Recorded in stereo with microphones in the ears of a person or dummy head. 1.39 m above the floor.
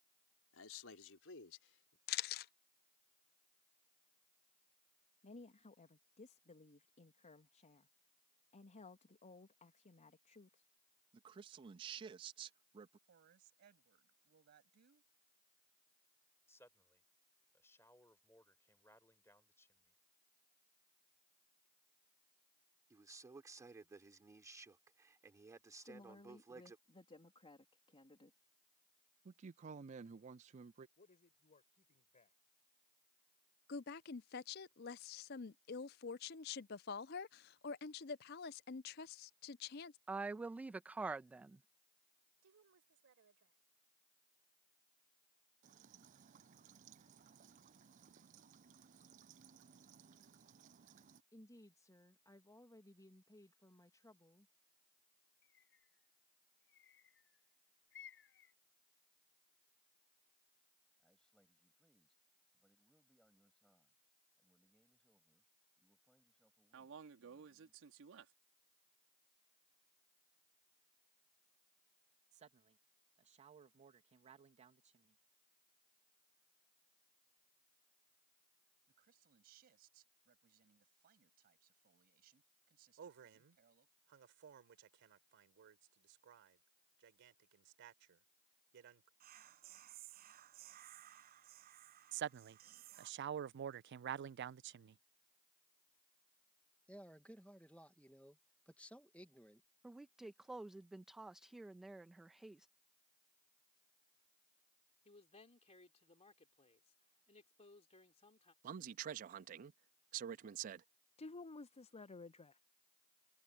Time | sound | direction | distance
0.5 | a man speaking | 85° left | ?
2.1 | a camera shutter | 55° left (ahead or behind) | ?
5.2 | a woman speaking | 35° left (ahead or behind) | ?
11.1 | a man speaking | 25° right (ahead or behind) | ?
13.1 | a woman speaking | 65° right (ahead or behind) | ?
16.5 | a man speaking | 15° left (ahead or behind) | ?
22.9 | a man speaking | 25° right (ahead or behind) | ?
25.8 | a woman speaking | 25° left (ahead or behind) | ?
29.2 | a man speaking | 40° right (ahead or behind) | ?
31.0 | a man speaking | 35° left (ahead or behind) | ?
33.7 | a woman speaking | 60° left (ahead or behind) | ?
40.1 | a woman speaking | 15° right (ahead or behind) | ?
42.4 | a woman speaking | 80° right | ?
45.6 | dripping | 40° right (ahead or behind) | ?
51.3 | a woman speaking | 10° left (ahead or behind) | ?
55.4 | a bird | 65° left (ahead or behind) | ?
61.0 | a man speaking | 5° right (ahead or behind) | ?
66.7 | a man speaking | 70° right (ahead or behind) | ?
72.3 | a man speaking | 45° right (ahead or behind) | ?
78.9 | a man speaking | 50° right (ahead or behind) | ?
83.0 | a man speaking | 75° right (ahead or behind) | ?
89.2 | whispering | 55° right (ahead or behind) | ?
92.1 | a man speaking | 70° right (ahead or behind) | ?
96.9 | a man speaking | 10° left (ahead or behind) | ?
99.8 | a woman speaking | 10° right (ahead or behind) | ?
105.0 | a man speaking | 30° left (ahead or behind) | ?
108.6 | a man speaking | 45° right (ahead or behind) | ?
111.2 | a woman speaking | 30° left (ahead or behind) | ?